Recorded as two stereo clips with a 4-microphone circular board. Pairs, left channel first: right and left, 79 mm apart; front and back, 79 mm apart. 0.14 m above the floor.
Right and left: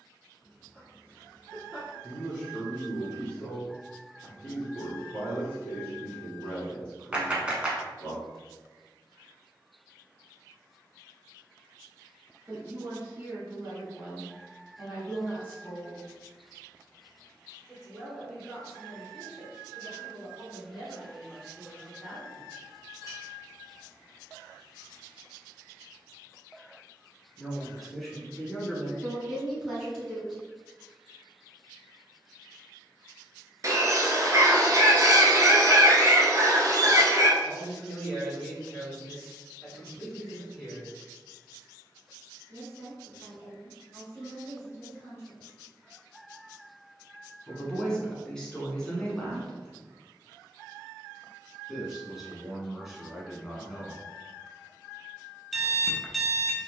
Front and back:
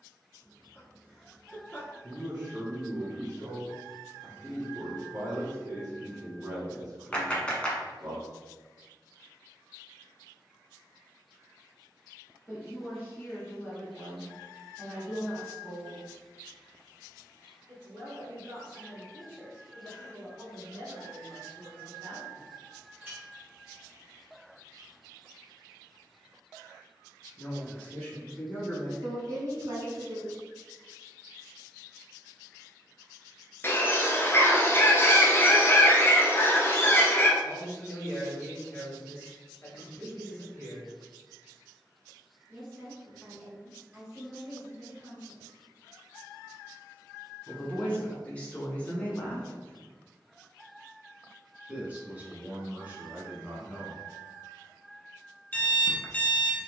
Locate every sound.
0.4 s laughter: 40° left, 1.6 m
2.0 s a man speaking: 175° right, 1.7 m
7.1 s a clap: 45° left, 0.8 m
12.5 s a woman speaking: 40° left, 1.8 m
17.7 s a woman speaking: 175° right, 1.8 m
23.0 s a clink: 115° right, 1.5 m
27.4 s a man speaking: 5° right, 1.1 m
29.0 s a woman speaking: 175° right, 1.7 m
33.6 s a bird: 55° left, 0.7 m
37.4 s a man speaking: 10° left, 2.0 m
42.5 s a woman speaking: 125° right, 2.0 m
47.5 s a woman speaking: 30° right, 1.1 m
51.7 s a man speaking: 170° left, 1.0 m
55.5 s an alarm clock: 5° right, 0.6 m